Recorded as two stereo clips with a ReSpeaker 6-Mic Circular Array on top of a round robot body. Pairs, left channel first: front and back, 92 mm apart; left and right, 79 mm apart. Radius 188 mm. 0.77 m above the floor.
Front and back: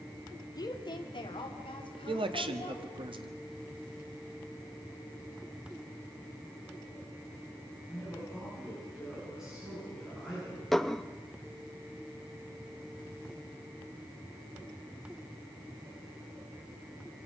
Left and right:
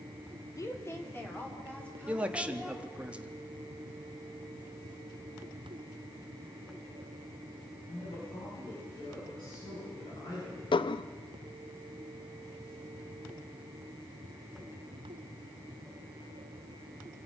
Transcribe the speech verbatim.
Do you think they are all fast? Election of the president.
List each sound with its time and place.
0.6 s a woman speaking: 45° left, 1.5 m; by 2.9 s 5° left, 4 m
2.1 s a man speaking: 165° right, 1.4 m
7.9 s a man speaking: 95° left, 9 m
10.7 s dishes clattering: 85° left, 0.6 m